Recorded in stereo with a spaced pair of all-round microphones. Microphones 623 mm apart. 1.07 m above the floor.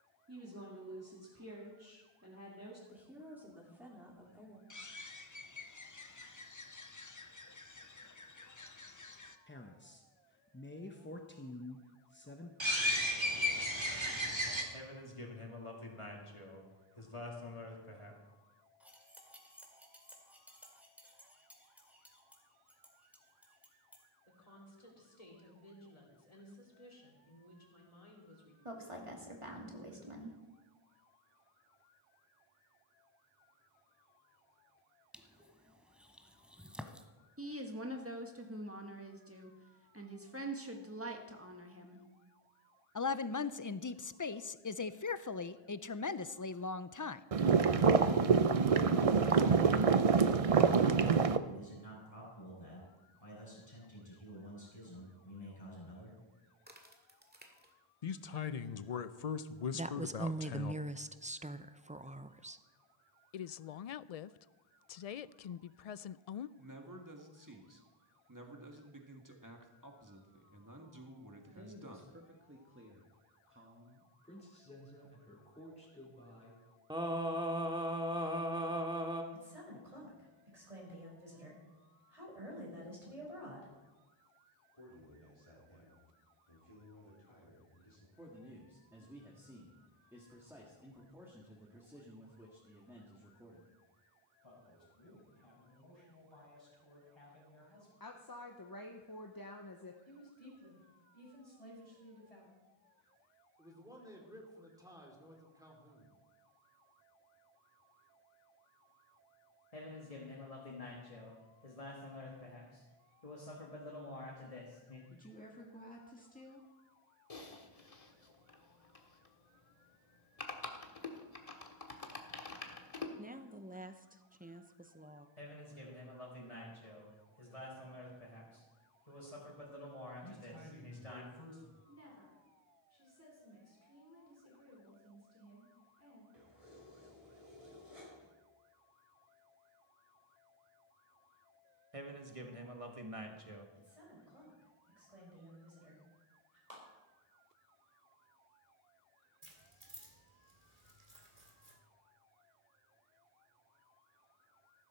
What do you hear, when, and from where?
0.3 s a woman speaking: 25° right (ahead or behind), 2.5 m
2.9 s a woman speaking: 5° right (ahead or behind), 3 m
4.7 s a bird: 30° left (ahead or behind), 0.8 m
9.5 s a man speaking: 20° left (ahead or behind), 0.9 m
12.6 s a bird: 45° right (ahead or behind), 2.5 m
14.7 s a man speaking: 55° left (ahead or behind), 2.5 m
18.8 s cutlery clinking: centre (ahead or behind), 2.5 m
24.3 s a woman speaking: 70° left (ahead or behind), 3 m
28.6 s a woman speaking: 55° right (ahead or behind), 2.5 m
35.1 s crushing: centre (ahead or behind), 1.0 m
37.4 s a woman speaking: 20° right (ahead or behind), 1.7 m
43.0 s a woman speaking: 35° left (ahead or behind), 0.5 m
47.3 s boiling: 65° right (ahead or behind), 0.7 m
51.5 s a man speaking: 70° left (ahead or behind), 7 m
56.7 s a crack: 15° right (ahead or behind), 1.8 m
58.0 s a man speaking: 80° left, 0.8 m
59.7 s a woman speaking: 10° right (ahead or behind), 0.5 m
63.3 s a woman speaking: 70° left (ahead or behind), 0.5 m
66.6 s a man speaking: 30° right (ahead or behind), 1.8 m
71.5 s a man speaking: 20° right (ahead or behind), 1.3 m
74.2 s a man speaking: 10° left (ahead or behind), 3.5 m
76.9 s singing: 5° right (ahead or behind), 1.2 m
79.3 s a woman speaking: 80° right, 4.5 m
84.7 s a man speaking: 55° left (ahead or behind), 3.5 m
88.2 s a man speaking: 5° right (ahead or behind), 1.8 m
94.4 s a man speaking: 45° left (ahead or behind), 6.5 m
98.0 s a woman speaking: 35° left (ahead or behind), 0.9 m
100.0 s a woman speaking: 70° left (ahead or behind), 6.5 m
103.6 s a man speaking: 5° right (ahead or behind), 3 m
109.7 s a man speaking: 70° left (ahead or behind), 2 m
115.1 s a woman speaking: 15° left (ahead or behind), 1.6 m
117.3 s typing on a keyboard: 70° left (ahead or behind), 1.5 m
123.2 s a woman speaking: 15° right (ahead or behind), 0.9 m
125.4 s a man speaking: 75° left (ahead or behind), 4.5 m
130.2 s a man speaking: 50° left (ahead or behind), 7 m
131.9 s a woman speaking: 25° right (ahead or behind), 4.5 m
136.3 s keys jangling: 70° right (ahead or behind), 4.5 m
141.9 s a man speaking: 60° right (ahead or behind), 1.7 m
143.8 s a woman speaking: 70° right (ahead or behind), 6.5 m
146.7 s a clap: 70° right (ahead or behind), 4.5 m
149.4 s keys jangling: 80° right, 2.5 m